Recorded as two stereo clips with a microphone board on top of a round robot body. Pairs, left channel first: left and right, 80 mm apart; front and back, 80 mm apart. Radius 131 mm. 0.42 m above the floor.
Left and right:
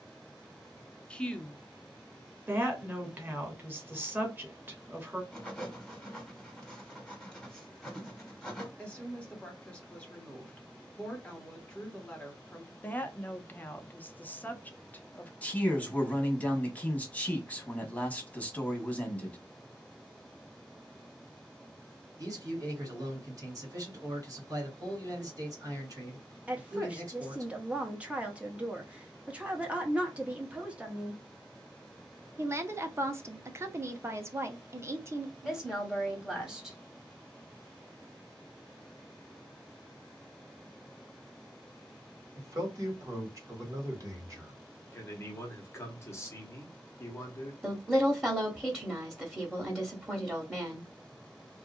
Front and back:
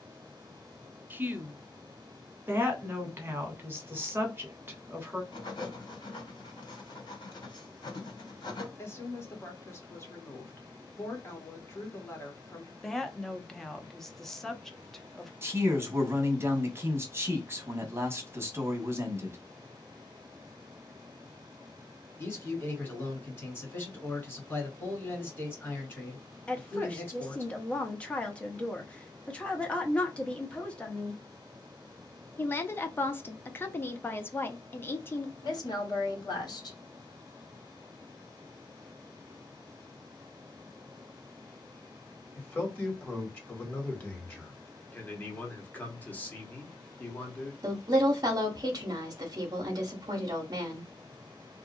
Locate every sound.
1.1 s a woman speaking: 150° left, 0.8 m
2.5 s a woman speaking: 140° right, 1.6 m
5.3 s writing: 10° left, 2.0 m
8.8 s a woman speaking: 25° left, 1.6 m
12.8 s a woman speaking: 80° left, 0.8 m
15.4 s a man speaking: 150° left, 1.2 m
22.2 s a man speaking: 60° right, 2.0 m
26.5 s a woman speaking: 50° right, 1.1 m
32.4 s a woman speaking: 50° right, 0.9 m
35.4 s a woman speaking: 10° right, 1.8 m
42.4 s a man speaking: 60° right, 1.8 m
44.9 s a man speaking: 55° left, 1.3 m
47.6 s a woman speaking: 165° right, 1.1 m